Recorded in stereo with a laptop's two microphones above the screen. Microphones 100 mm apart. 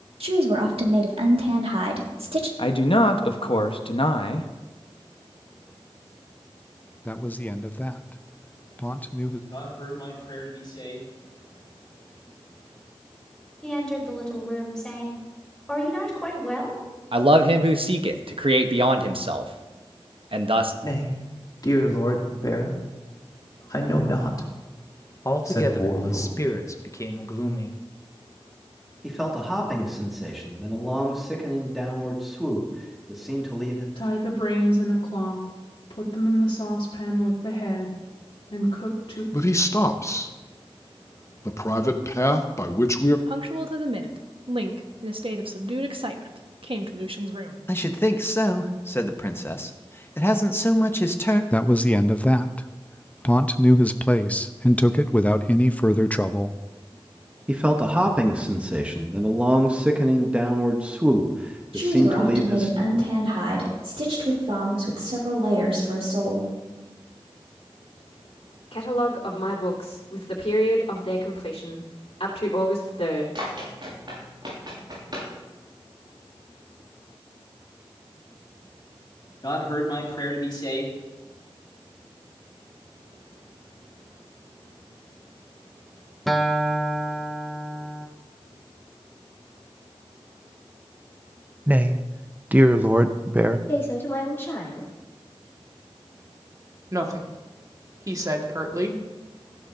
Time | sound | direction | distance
0.2 | a woman speaking | 75° right (ahead or behind) | 1.7 m
2.6 | a man speaking | 65° left (ahead or behind) | 0.9 m
7.0 | a man speaking | 15° left (ahead or behind) | 0.6 m
9.5 | a man speaking | 50° left (ahead or behind) | 5 m
13.6 | a woman speaking | 5° left (ahead or behind) | 3.5 m
17.1 | a man speaking | 65° right (ahead or behind) | 0.9 m
20.8 | a man speaking | 40° left (ahead or behind) | 2.0 m
25.2 | a man speaking | 30° left (ahead or behind) | 0.9 m
29.0 | a man speaking | centre (ahead or behind) | 1.7 m
34.0 | a woman speaking | 60° left (ahead or behind) | 1.6 m
39.3 | a man speaking | 30° left (ahead or behind) | 1.0 m
43.3 | a woman speaking | 60° right (ahead or behind) | 1.1 m
47.7 | a man speaking | 25° left (ahead or behind) | 1.0 m
51.5 | a man speaking | 15° left (ahead or behind) | 0.6 m
57.5 | a man speaking | 15° right (ahead or behind) | 0.7 m
61.7 | a woman speaking | 75° right (ahead or behind) | 2.5 m
68.7 | a woman speaking | 65° left (ahead or behind) | 3 m
73.3 | running footsteps | 55° right (ahead or behind) | 6.5 m
79.4 | a man speaking | 45° left (ahead or behind) | 2 m
86.3 | a guitar | centre (ahead or behind) | 0.8 m
91.7 | a man speaking | 15° right (ahead or behind) | 0.7 m
93.7 | a woman speaking | 25° left (ahead or behind) | 3.5 m
96.9 | a woman speaking | 35° right (ahead or behind) | 1.6 m